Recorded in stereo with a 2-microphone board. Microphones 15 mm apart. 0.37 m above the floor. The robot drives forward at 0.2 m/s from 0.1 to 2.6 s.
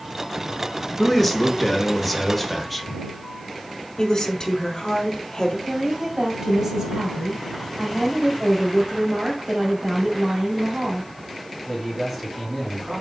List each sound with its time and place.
1.0 s a man speaking: 5° left (ahead or behind), 0.8 m
4.0 s a woman speaking: 40° left (ahead or behind), 1.1 m
5.7 s a woman speaking: 45° right (ahead or behind), 1.5 m
11.7 s a man speaking: 20° right (ahead or behind), 3 m